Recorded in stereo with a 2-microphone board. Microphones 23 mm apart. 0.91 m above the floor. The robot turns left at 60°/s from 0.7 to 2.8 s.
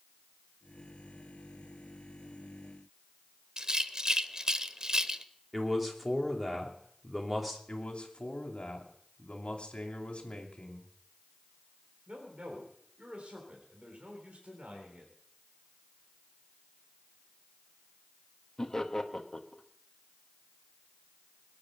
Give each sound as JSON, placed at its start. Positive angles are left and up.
{"t": 3.6, "sound": "a rattle", "side_deg": -35, "distance_m": 0.7}
{"t": 5.5, "sound": "a man speaking", "side_deg": 0, "distance_m": 3.0}
{"t": 7.7, "sound": "a man speaking", "side_deg": 55, "distance_m": 2.5}
{"t": 12.1, "sound": "a man speaking", "side_deg": -60, "distance_m": 3.5}
{"t": 18.6, "sound": "laughter", "side_deg": 25, "distance_m": 1.5}